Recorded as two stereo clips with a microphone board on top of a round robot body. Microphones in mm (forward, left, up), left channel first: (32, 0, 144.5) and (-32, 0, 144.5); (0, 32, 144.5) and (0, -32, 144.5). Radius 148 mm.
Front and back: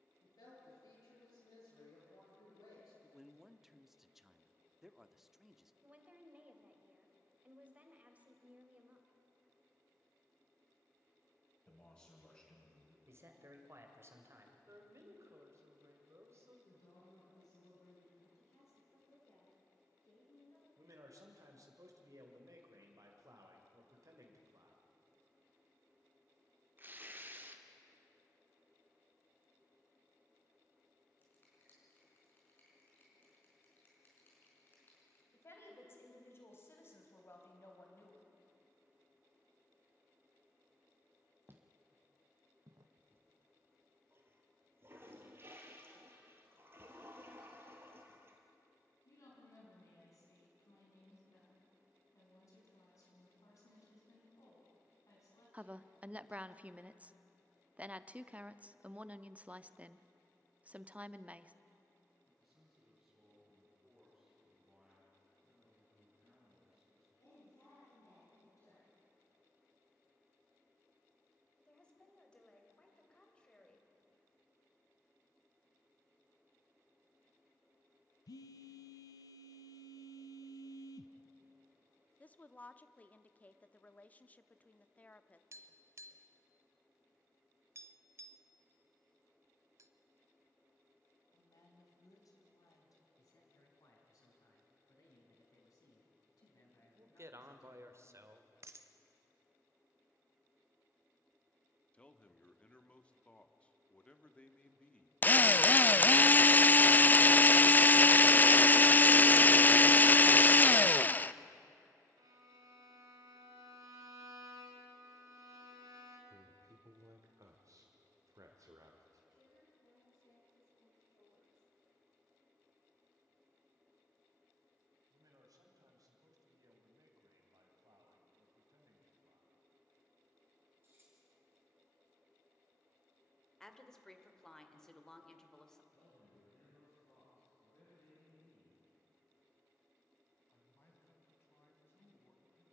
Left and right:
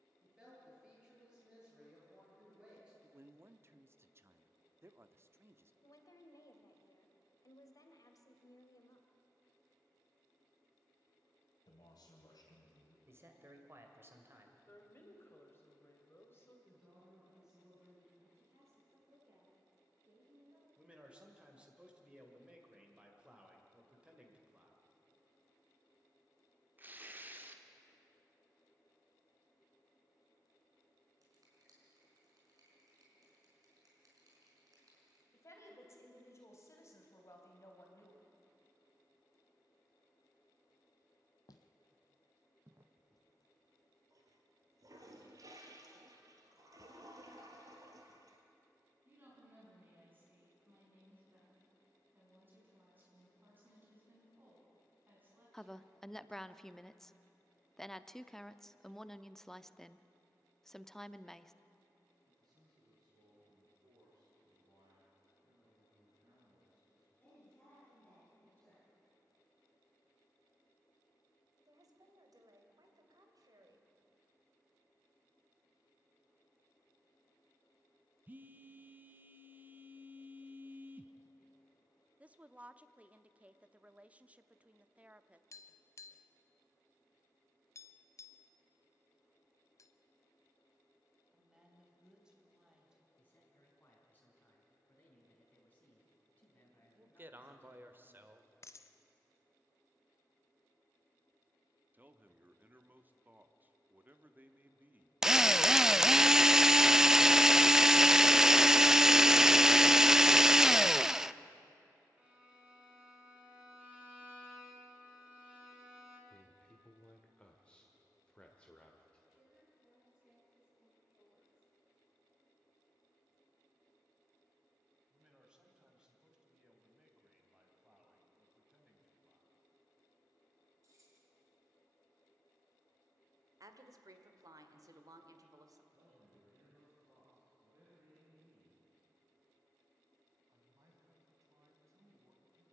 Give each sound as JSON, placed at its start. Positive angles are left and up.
{"t": 0.2, "sound": "a woman speaking", "azimuth_deg": -15, "distance_m": 9.5}
{"t": 3.0, "sound": "a man speaking", "azimuth_deg": -100, "distance_m": 0.9}
{"t": 5.8, "sound": "a woman speaking", "azimuth_deg": 115, "distance_m": 2.5}
{"t": 11.7, "sound": "a man speaking", "azimuth_deg": 65, "distance_m": 3.0}
{"t": 13.1, "sound": "a man speaking", "azimuth_deg": -140, "distance_m": 2.5}
{"t": 14.7, "sound": "a woman speaking", "azimuth_deg": 140, "distance_m": 3.0}
{"t": 16.6, "sound": "a woman speaking", "azimuth_deg": -10, "distance_m": 6.5}
{"t": 18.4, "sound": "a woman speaking", "azimuth_deg": -45, "distance_m": 7.0}
{"t": 20.8, "sound": "a man speaking", "azimuth_deg": -160, "distance_m": 2.5}
{"t": 26.8, "sound": "tearing paper", "azimuth_deg": -140, "distance_m": 1.6}
{"t": 31.2, "sound": "a finger snap", "azimuth_deg": -60, "distance_m": 5.0}
{"t": 35.3, "sound": "a woman speaking", "azimuth_deg": 50, "distance_m": 3.5}
{"t": 41.5, "sound": "footsteps", "azimuth_deg": 120, "distance_m": 0.8}
{"t": 43.0, "sound": "a toilet flushing", "azimuth_deg": -125, "distance_m": 1.9}
{"t": 49.0, "sound": "a woman speaking", "azimuth_deg": -30, "distance_m": 6.0}
{"t": 55.5, "sound": "a woman speaking", "azimuth_deg": 165, "distance_m": 0.8}
{"t": 62.3, "sound": "a man speaking", "azimuth_deg": -95, "distance_m": 6.5}
{"t": 67.2, "sound": "a woman speaking", "azimuth_deg": 20, "distance_m": 9.5}
{"t": 71.7, "sound": "a woman speaking", "azimuth_deg": -75, "distance_m": 3.0}
{"t": 78.3, "sound": "a phone buzzing", "azimuth_deg": -25, "distance_m": 0.5}
{"t": 82.2, "sound": "a woman speaking", "azimuth_deg": -40, "distance_m": 0.9}
{"t": 85.5, "sound": "tapping", "azimuth_deg": 135, "distance_m": 0.6}
{"t": 91.3, "sound": "a woman speaking", "azimuth_deg": -10, "distance_m": 3.5}
{"t": 93.2, "sound": "a man speaking", "azimuth_deg": 25, "distance_m": 4.0}
{"t": 97.0, "sound": "a man speaking", "azimuth_deg": -145, "distance_m": 1.6}
{"t": 98.6, "sound": "a dropped coin", "azimuth_deg": 135, "distance_m": 0.8}
{"t": 101.9, "sound": "a man speaking", "azimuth_deg": -55, "distance_m": 1.3}
{"t": 105.2, "sound": "a drill", "azimuth_deg": -15, "distance_m": 0.6}
{"t": 112.2, "sound": "a violin", "azimuth_deg": -160, "distance_m": 4.5}
{"t": 116.3, "sound": "a man speaking", "azimuth_deg": 160, "distance_m": 1.6}
{"t": 119.3, "sound": "a woman speaking", "azimuth_deg": -15, "distance_m": 8.5}
{"t": 125.1, "sound": "a man speaking", "azimuth_deg": -165, "distance_m": 3.5}
{"t": 130.8, "sound": "keys jangling", "azimuth_deg": -125, "distance_m": 5.5}
{"t": 133.6, "sound": "a woman speaking", "azimuth_deg": -80, "distance_m": 1.8}
{"t": 135.9, "sound": "a man speaking", "azimuth_deg": -40, "distance_m": 8.5}
{"t": 140.5, "sound": "a man speaking", "azimuth_deg": -50, "distance_m": 3.5}